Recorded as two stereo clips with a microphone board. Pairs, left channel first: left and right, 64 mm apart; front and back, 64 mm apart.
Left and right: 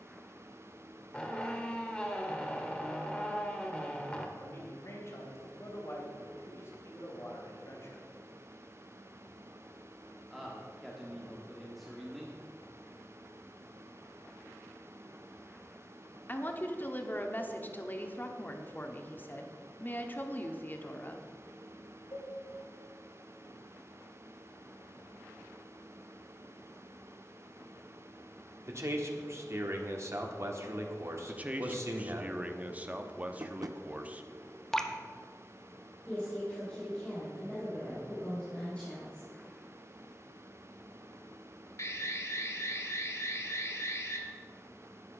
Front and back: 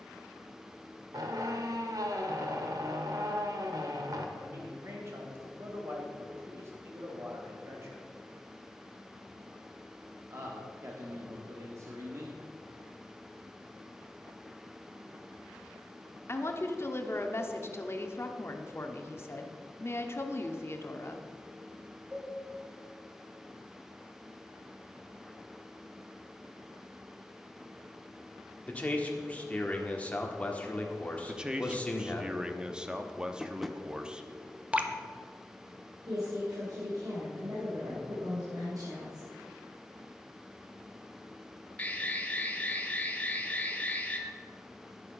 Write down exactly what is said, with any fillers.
Rain challenge to close the lights and increase the speed of the water adventure. Ah, Captain Nemo put in serenely. I want you to deliver a message to Lady Throckmorton for me, he said. May I trouble you, Theodora? The chase for steering a southwesterly course the chase was soon for steering a southwesterly course. He escaped from Kitty Cat, another widow who owned nine shells.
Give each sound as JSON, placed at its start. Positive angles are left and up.
{"t": 1.1, "sound": "a squeak", "azimuth_deg": 165, "distance_m": 1.4}
{"t": 4.3, "sound": "a man speaking", "azimuth_deg": 130, "distance_m": 3.0}
{"t": 10.3, "sound": "a man speaking", "azimuth_deg": 180, "distance_m": 1.4}
{"t": 16.3, "sound": "a woman speaking", "azimuth_deg": 35, "distance_m": 1.1}
{"t": 22.1, "sound": "a cowbell", "azimuth_deg": 100, "distance_m": 5.5}
{"t": 28.7, "sound": "a man speaking", "azimuth_deg": -65, "distance_m": 1.5}
{"t": 31.3, "sound": "a man speaking", "azimuth_deg": -120, "distance_m": 0.8}
{"t": 33.4, "sound": "tapping", "azimuth_deg": -85, "distance_m": 0.5}
{"t": 34.7, "sound": "dripping", "azimuth_deg": 160, "distance_m": 0.9}
{"t": 36.1, "sound": "a woman speaking", "azimuth_deg": 160, "distance_m": 3.0}
{"t": 41.8, "sound": "an alarm", "azimuth_deg": 60, "distance_m": 1.5}